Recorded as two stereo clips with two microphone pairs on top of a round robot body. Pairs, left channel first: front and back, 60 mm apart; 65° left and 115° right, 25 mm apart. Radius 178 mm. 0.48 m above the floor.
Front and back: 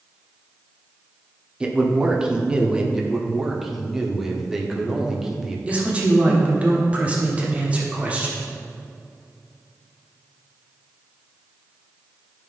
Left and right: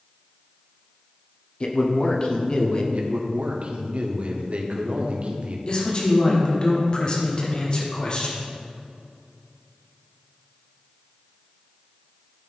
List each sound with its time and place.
1.6 s a man speaking: 110° left, 1.6 m
2.9 s a man speaking: 95° right, 1.7 m
5.7 s a man speaking: 120° left, 1.5 m